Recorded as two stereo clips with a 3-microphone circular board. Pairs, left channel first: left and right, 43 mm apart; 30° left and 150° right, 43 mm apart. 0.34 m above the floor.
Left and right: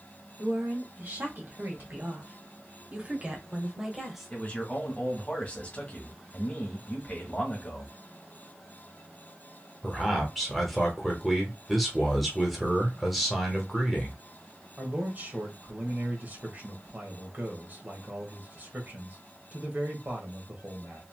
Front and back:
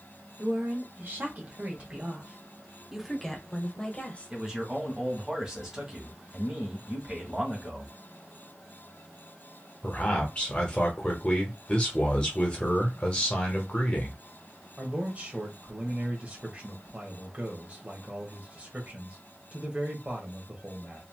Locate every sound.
0.4 s a woman speaking: 115° right, 1.8 m; by 4.3 s 5° right, 1.1 m
4.3 s a man speaking: 130° left, 1.5 m
9.8 s a man speaking: 5° right, 0.9 m
14.8 s a man speaking: 105° right, 1.2 m